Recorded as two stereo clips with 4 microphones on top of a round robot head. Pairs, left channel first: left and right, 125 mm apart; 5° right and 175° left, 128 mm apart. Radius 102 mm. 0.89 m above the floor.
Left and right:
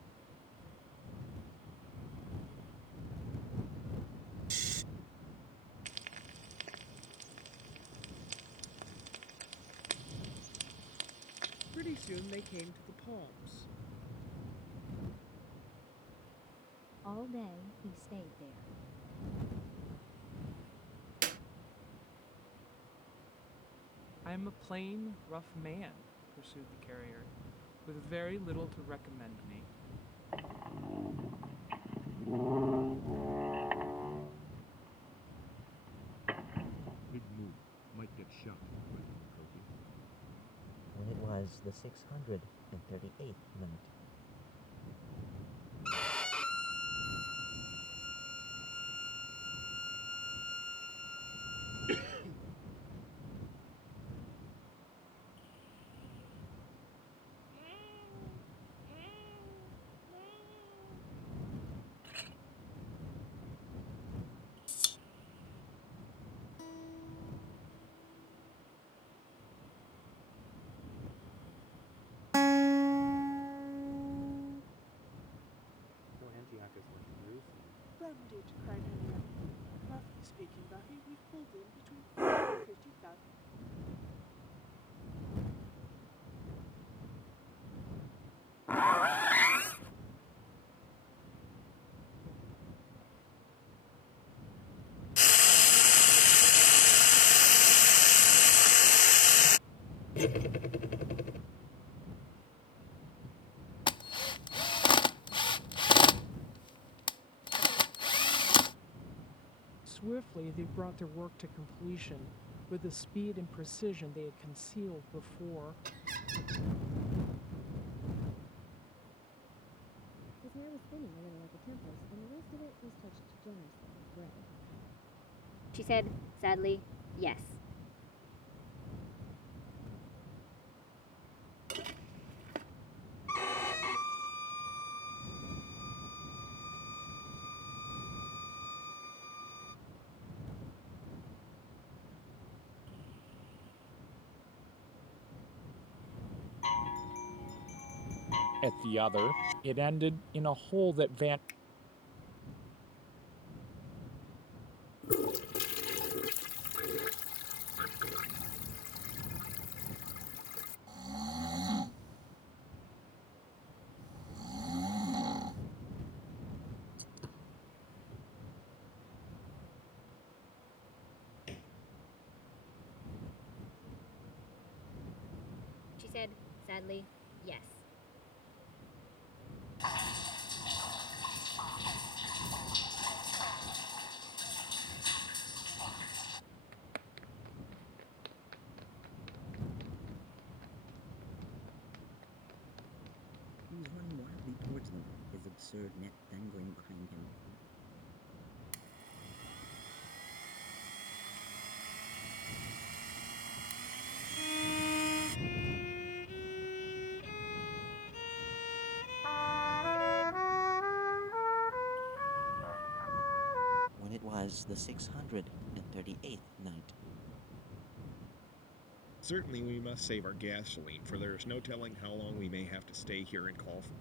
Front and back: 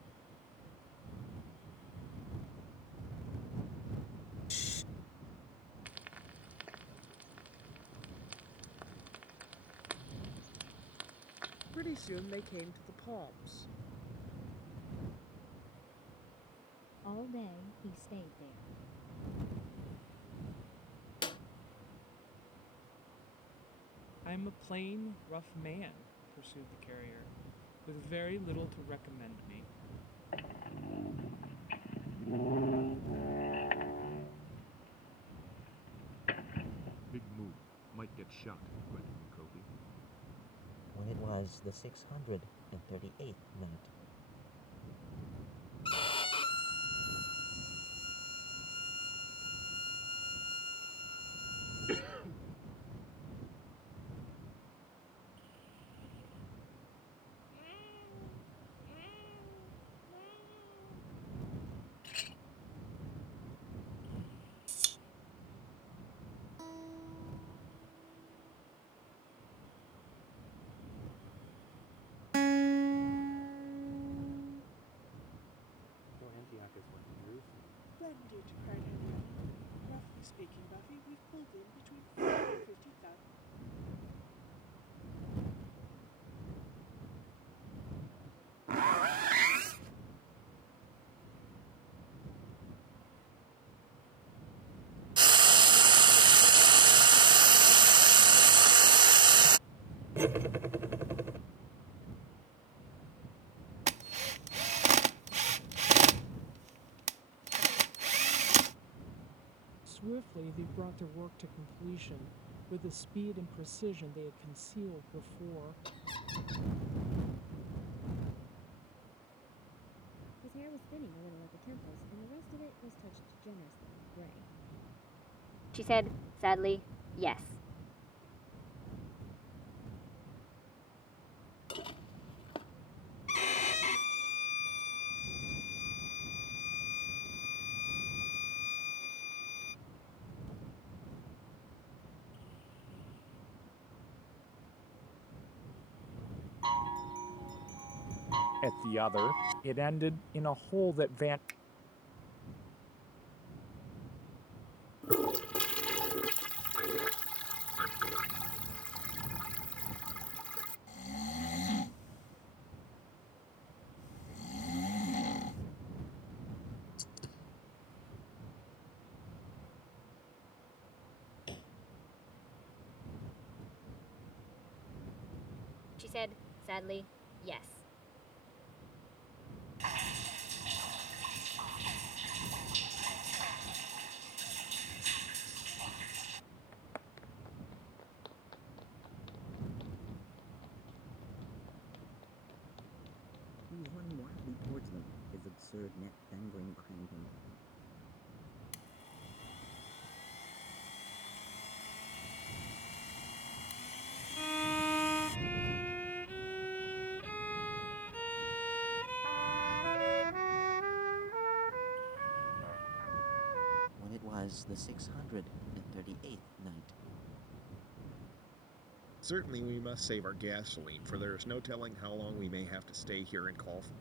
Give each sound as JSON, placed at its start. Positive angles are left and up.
{"t": 4.5, "sound": "snoring", "azimuth_deg": -55}
{"t": 5.8, "sound": "frying", "azimuth_deg": -105}
{"t": 11.8, "sound": "a woman speaking", "azimuth_deg": 55}
{"t": 17.0, "sound": "a woman speaking", "azimuth_deg": 0}
{"t": 21.2, "sound": "a clap", "azimuth_deg": -65}
{"t": 24.2, "sound": "a woman speaking", "azimuth_deg": 0}
{"t": 30.3, "sound": "a squeak", "azimuth_deg": -10}
{"t": 37.1, "sound": "a man speaking", "azimuth_deg": 80}
{"t": 40.9, "sound": "a man speaking", "azimuth_deg": 35}
{"t": 45.9, "sound": "a violin", "azimuth_deg": 10}
{"t": 51.9, "sound": "a cough", "azimuth_deg": -105}
{"t": 57.5, "sound": "a cat meowing", "azimuth_deg": -40}
{"t": 62.0, "sound": "a clink", "azimuth_deg": -10}
{"t": 64.7, "sound": "a pop", "azimuth_deg": 140}
{"t": 66.6, "sound": "a guitar", "azimuth_deg": 110}
{"t": 72.3, "sound": "a guitar", "azimuth_deg": -155}
{"t": 76.2, "sound": "a man speaking", "azimuth_deg": -50}
{"t": 78.0, "sound": "a woman speaking", "azimuth_deg": 0}
{"t": 82.2, "sound": "a scream", "azimuth_deg": -160}
{"t": 88.7, "sound": "a zipper", "azimuth_deg": 165}
{"t": 95.2, "sound": "frying", "azimuth_deg": 115}
{"t": 100.2, "sound": "cutlery clinking", "azimuth_deg": 105}
{"t": 103.9, "sound": "a drill", "azimuth_deg": 145}
{"t": 109.9, "sound": "a woman speaking", "azimuth_deg": 170}
{"t": 115.8, "sound": "laughter", "azimuth_deg": -65}
{"t": 120.4, "sound": "a woman speaking", "azimuth_deg": 25}
{"t": 125.7, "sound": "a woman speaking", "azimuth_deg": 75}
{"t": 131.7, "sound": "dishes clattering", "azimuth_deg": -60}
{"t": 133.3, "sound": "a violin", "azimuth_deg": 15}
{"t": 146.6, "sound": "a chime", "azimuth_deg": 120}
{"t": 148.6, "sound": "a man speaking", "azimuth_deg": -65}
{"t": 151.5, "sound": "a finger snap", "azimuth_deg": 85}
{"t": 155.0, "sound": "a toilet flushing", "azimuth_deg": 75}
{"t": 160.9, "sound": "snoring", "azimuth_deg": -30}
{"t": 167.0, "sound": "a gunshot", "azimuth_deg": -10}
{"t": 171.5, "sound": "a thud", "azimuth_deg": 45}
{"t": 176.0, "sound": "a woman speaking", "azimuth_deg": 85}
{"t": 179.8, "sound": "dripping", "azimuth_deg": 145}
{"t": 186.7, "sound": "footsteps", "azimuth_deg": -85}
{"t": 193.7, "sound": "a man speaking", "azimuth_deg": -80}
{"t": 198.7, "sound": "a blender", "azimuth_deg": -55}
{"t": 204.4, "sound": "a violin", "azimuth_deg": 70}
{"t": 209.2, "sound": "a trumpet", "azimuth_deg": 155}
{"t": 214.0, "sound": "a man speaking", "azimuth_deg": -130}
{"t": 219.2, "sound": "a man speaking", "azimuth_deg": 115}